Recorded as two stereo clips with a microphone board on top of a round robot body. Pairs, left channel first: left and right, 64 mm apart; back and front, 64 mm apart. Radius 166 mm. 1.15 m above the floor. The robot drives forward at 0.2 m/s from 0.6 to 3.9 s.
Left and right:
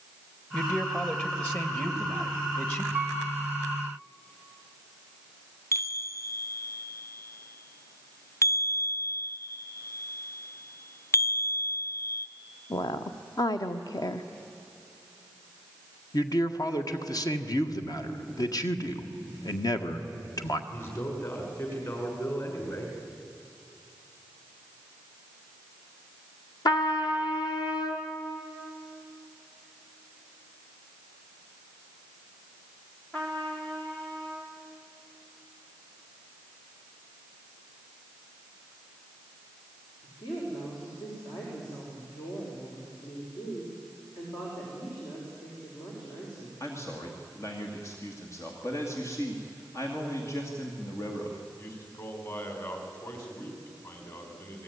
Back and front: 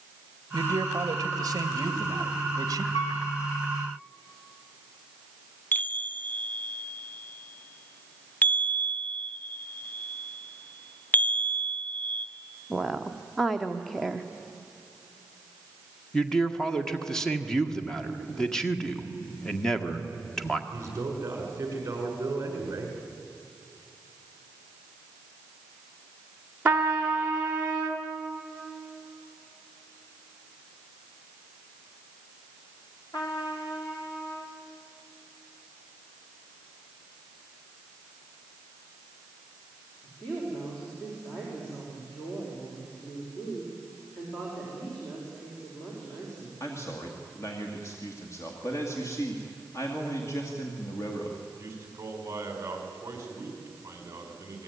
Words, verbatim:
Your dear father took the same view of the matter, did she? Well, I don't care. Your dear father took the same view of the matter that you do, and never twice. He's going out a fifty dollar bill anyway. Theo knows inside himself joy over his new food, and thought that each nuts tasted much nicer. I'm sorry, Lanyard excused himself, but as you see, I'm only just in from the railroad. Used to call by about twice a week to find out if anything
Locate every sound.
0.5 s a man speaking: 30° left, 1.7 m; by 2.8 s 35° left, 1.3 m
2.9 s a piano: 155° right, 4.5 m
5.7 s a chime: 125° left, 1.0 m
12.7 s a woman speaking: 90° left, 0.9 m
16.1 s a man speaking: 100° left, 1.8 m
20.7 s a man speaking: 50° left, 6 m
26.6 s a trumpet: 70° left, 1.1 m
33.1 s a trumpet: 165° left, 4.5 m
40.0 s a woman speaking: 110° left, 5 m
46.6 s a man speaking: 135° left, 2.5 m
51.6 s a man speaking: 55° left, 6 m